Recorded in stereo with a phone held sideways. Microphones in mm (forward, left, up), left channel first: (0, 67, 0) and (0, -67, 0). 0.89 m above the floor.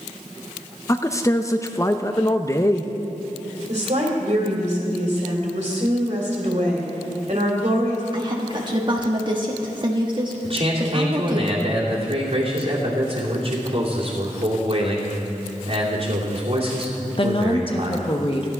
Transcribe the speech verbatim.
I could stand such fly flapping all day. The slight weariness of the ascent was soon rested away, and our glorious... I haven't got to the bottom of this yet, said Eustace. The chant came to an end, and the three gracious epithets in which it closest were full of wailing, and the children's voices. The non-technical reader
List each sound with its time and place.
0.9 s a man speaking: 20° left (ahead or behind), 0.6 m
3.7 s a woman speaking: 55° right (ahead or behind), 2.5 m
8.1 s a woman speaking: 35° right (ahead or behind), 1.2 m
10.4 s a man speaking: 45° right (ahead or behind), 2.5 m
17.2 s a woman speaking: 40° left (ahead or behind), 1.0 m